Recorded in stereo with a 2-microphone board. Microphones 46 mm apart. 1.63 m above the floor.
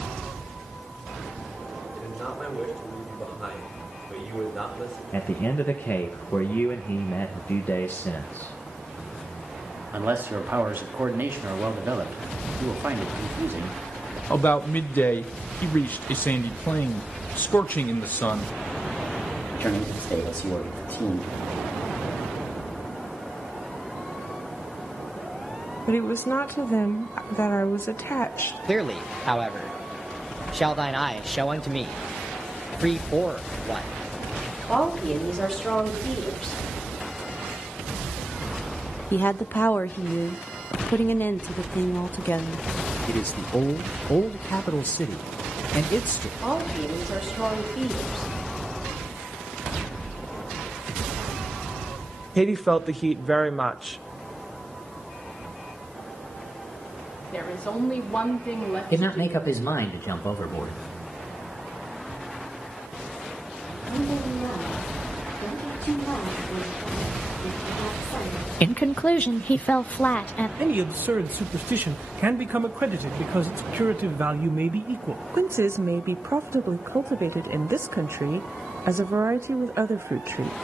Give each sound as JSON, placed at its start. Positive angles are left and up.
{"t": 1.9, "sound": "a man speaking", "side_deg": 0, "distance_m": 9.0}
{"t": 5.1, "sound": "a man speaking", "side_deg": 45, "distance_m": 1.7}
{"t": 9.9, "sound": "a man speaking", "side_deg": -55, "distance_m": 3.0}
{"t": 14.3, "sound": "a man speaking", "side_deg": 45, "distance_m": 1.0}
{"t": 19.5, "sound": "a man speaking", "side_deg": 45, "distance_m": 4.0}
{"t": 25.9, "sound": "a woman speaking", "side_deg": 60, "distance_m": 1.1}
{"t": 28.7, "sound": "a man speaking", "side_deg": 10, "distance_m": 0.8}
{"t": 34.7, "sound": "a woman speaking", "side_deg": 15, "distance_m": 4.5}
{"t": 39.1, "sound": "a woman speaking", "side_deg": 50, "distance_m": 0.6}
{"t": 43.1, "sound": "a man speaking", "side_deg": 45, "distance_m": 0.7}
{"t": 46.4, "sound": "a woman speaking", "side_deg": -5, "distance_m": 3.5}
{"t": 52.4, "sound": "a woman speaking", "side_deg": 0, "distance_m": 0.9}
{"t": 57.3, "sound": "a woman speaking", "side_deg": 25, "distance_m": 3.5}
{"t": 58.9, "sound": "a man speaking", "side_deg": 80, "distance_m": 2.5}
{"t": 63.9, "sound": "a woman speaking", "side_deg": 35, "distance_m": 6.0}
{"t": 68.6, "sound": "a woman speaking", "side_deg": 35, "distance_m": 0.5}
{"t": 70.6, "sound": "a man speaking", "side_deg": -50, "distance_m": 0.8}
{"t": 75.3, "sound": "a woman speaking", "side_deg": -90, "distance_m": 0.6}